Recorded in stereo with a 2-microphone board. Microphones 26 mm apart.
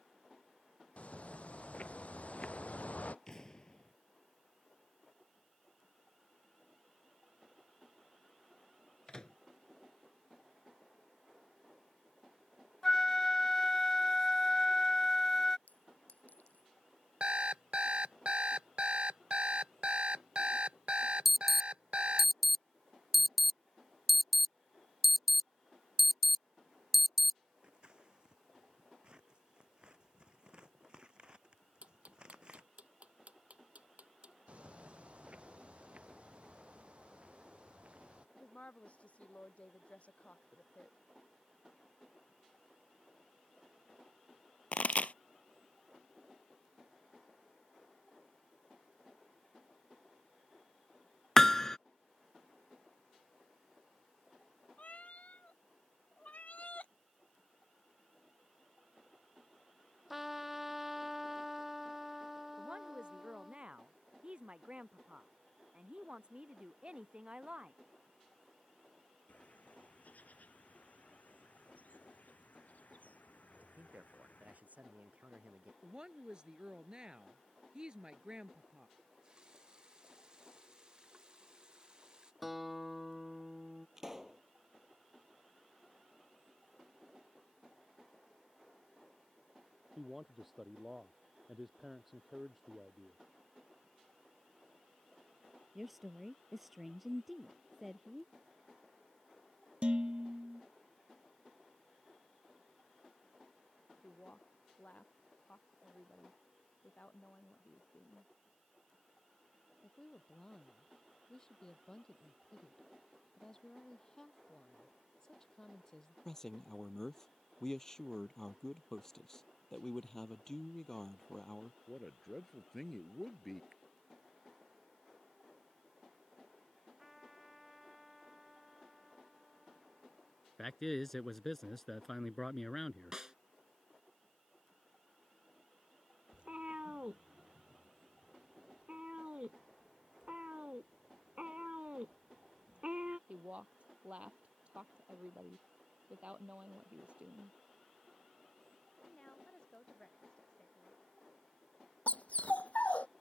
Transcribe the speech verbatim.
Marvelous to see Lord David dress a cock for the pit. The one who is the Earl now, he's my grandpapa, and he wants me to do anything I like. Therefore, that I should suddenly encounter him again. The one who is the Earl now, he's my grandpapa. He wanted to study law, and his parents encouraged the idea. Your story is strange indeed, said he. Laughed, talked to everybody without knowing what he was doing. If we were blind, we should be abundantly pitied. But as we're only half blind, such comments as pressing our mirth, we assured our good hostess that we would have a due regard for our... What a dreadful thing it would be. Fact is, it was business that finally brought me around here. Laughed, talked to everybody without knowing what he was doing. And now let us go to breakfast.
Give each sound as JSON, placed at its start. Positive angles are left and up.
{"t": 1.0, "sound": "footsteps", "side_deg": 60}
{"t": 3.3, "sound": "an explosion", "side_deg": 30}
{"t": 9.1, "sound": "a microwave", "side_deg": 30}
{"t": 12.8, "sound": "a flute", "side_deg": 25}
{"t": 15.7, "sound": "a clink", "side_deg": 80}
{"t": 17.2, "sound": "an alarm clock", "side_deg": -45}
{"t": 21.2, "sound": "an alarm", "side_deg": -10}
{"t": 27.6, "sound": "scissors", "side_deg": -35}
{"t": 31.8, "sound": "ticking", "side_deg": -60}
{"t": 34.5, "sound": "footsteps", "side_deg": -50}
{"t": 38.4, "sound": "a woman speaking", "side_deg": 60}
{"t": 44.7, "sound": "a pop", "side_deg": 65}
{"t": 51.4, "sound": "hammering", "side_deg": 20}
{"t": 54.8, "sound": "a cat meowing", "side_deg": 65}
{"t": 60.1, "sound": "a trumpet", "side_deg": -15}
{"t": 62.6, "sound": "a woman speaking", "side_deg": -40}
{"t": 69.3, "sound": "a bird", "side_deg": 80}
{"t": 73.6, "sound": "a man speaking", "side_deg": -75}
{"t": 75.8, "sound": "a woman speaking", "side_deg": -35}
{"t": 79.0, "sound": "a running tap", "side_deg": -30}
{"t": 82.4, "sound": "a guitar", "side_deg": 0}
{"t": 84.0, "sound": "a pop", "side_deg": -20}
{"t": 90.0, "sound": "a man speaking", "side_deg": -5}
{"t": 95.8, "sound": "a woman speaking", "side_deg": -5}
{"t": 99.8, "sound": "dishes clattering", "side_deg": -40}
{"t": 104.0, "sound": "a woman speaking", "side_deg": 75}
{"t": 109.8, "sound": "a woman speaking", "side_deg": 25}
{"t": 116.2, "sound": "a man speaking", "side_deg": 20}
{"t": 121.9, "sound": "a man speaking", "side_deg": 15}
{"t": 123.7, "sound": "a finger snap", "side_deg": -20}
{"t": 127.0, "sound": "a trumpet", "side_deg": -5}
{"t": 130.6, "sound": "a man speaking", "side_deg": 15}
{"t": 133.1, "sound": "a snare drum", "side_deg": -25}
{"t": 136.3, "sound": "a cat meowing", "side_deg": -50}
{"t": 143.3, "sound": "a woman speaking", "side_deg": -50}
{"t": 149.1, "sound": "a woman speaking", "side_deg": 40}
{"t": 152.1, "sound": "a dog barking", "side_deg": 65}